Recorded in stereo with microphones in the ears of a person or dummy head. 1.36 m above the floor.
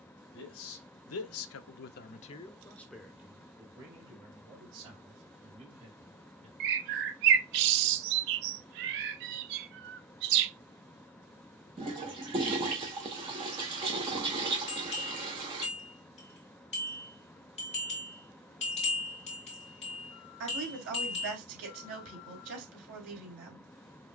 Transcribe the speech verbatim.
This, this coupled with our material prosperity will bring into our beloved South a new heaven. I believe it's always best to get to know people just before leaving them.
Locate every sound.
0.3 s a man speaking: 65° left (ahead or behind), 1.1 m; by 6.5 s 35° right (ahead or behind), 2.5 m
6.6 s a bird: 55° right (ahead or behind), 0.5 m
11.8 s a toilet flushing: 20° right (ahead or behind), 0.6 m
14.7 s a bell: 30° left (ahead or behind), 1.1 m
20.4 s a woman speaking: 75° right (ahead or behind), 3.5 m